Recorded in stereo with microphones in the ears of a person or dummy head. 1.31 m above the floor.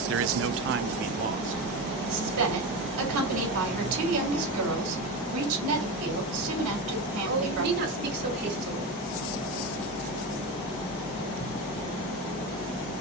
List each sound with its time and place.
0.1 s a man speaking: 65° right (ahead or behind), 0.5 m; by 1.6 s 40° right (ahead or behind), 1.0 m
2.0 s a woman speaking: 85° right, 3.5 m
7.3 s a woman speaking: 55° right (ahead or behind), 4 m